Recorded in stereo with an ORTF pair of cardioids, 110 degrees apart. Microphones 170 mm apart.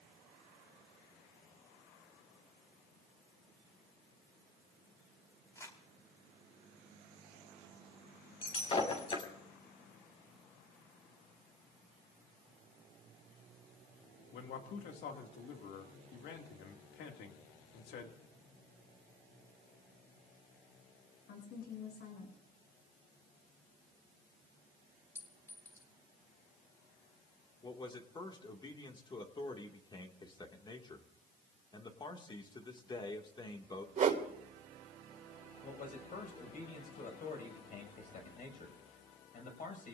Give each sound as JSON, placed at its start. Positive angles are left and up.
{"t": 5.5, "sound": "crumpling", "azimuth_deg": 15, "distance_m": 5.0}
{"t": 8.4, "sound": "breaking glass", "azimuth_deg": 30, "distance_m": 5.0}
{"t": 14.3, "sound": "a man speaking", "azimuth_deg": 70, "distance_m": 2.5}
{"t": 21.3, "sound": "a woman speaking", "azimuth_deg": 65, "distance_m": 8.5}
{"t": 25.1, "sound": "a clink", "azimuth_deg": 10, "distance_m": 3.0}
{"t": 27.6, "sound": "a man speaking", "azimuth_deg": 25, "distance_m": 2.5}
{"t": 34.0, "sound": "a whoosh", "azimuth_deg": -45, "distance_m": 3.0}
{"t": 35.6, "sound": "a man speaking", "azimuth_deg": 50, "distance_m": 6.5}